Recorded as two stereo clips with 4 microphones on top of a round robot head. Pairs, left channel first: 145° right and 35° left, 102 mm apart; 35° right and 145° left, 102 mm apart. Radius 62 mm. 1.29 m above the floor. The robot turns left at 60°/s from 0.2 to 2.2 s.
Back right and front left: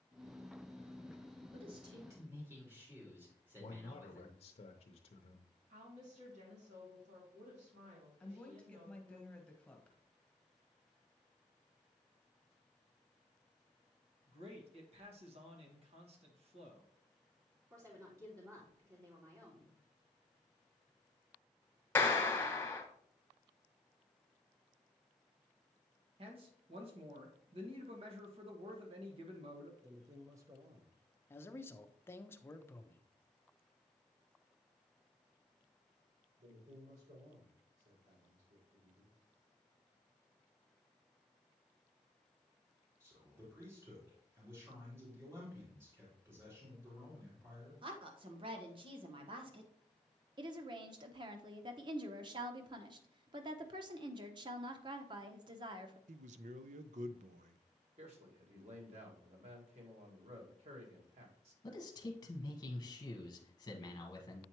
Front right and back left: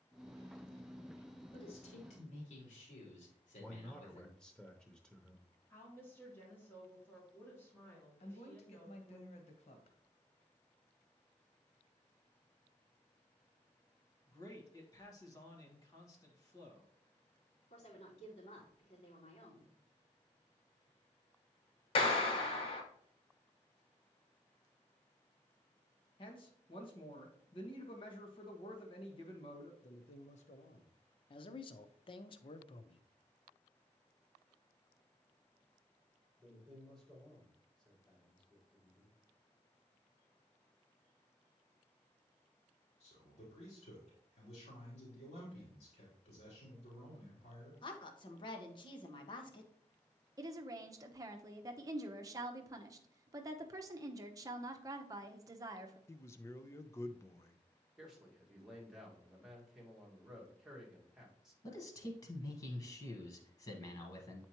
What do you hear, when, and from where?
1.5 s a man speaking: 10° left, 2 m; by 4.4 s 30° right, 2 m
3.6 s a man speaking: 120° right, 0.7 m
5.7 s a woman speaking: 35° left, 2.5 m
8.2 s a woman speaking: 65° right, 1.3 m
14.3 s a man speaking: 15° left, 1.6 m
17.7 s a woman speaking: 20° right, 3 m
21.9 s a clap: 70° right, 1.1 m
26.2 s a man speaking: 5° left, 1.4 m
29.8 s a man speaking: 25° right, 0.9 m
31.3 s a man speaking: 75° right, 0.6 m
36.4 s a man speaking: 50° left, 4.5 m
43.0 s a man speaking: 30° right, 3 m
47.8 s a woman speaking: straight ahead, 1.1 m
50.4 s a woman speaking: 85° left, 0.8 m
56.1 s a man speaking: 30° left, 0.5 m
58.0 s a man speaking: 55° left, 1.8 m
61.6 s a man speaking: 85° right, 1.1 m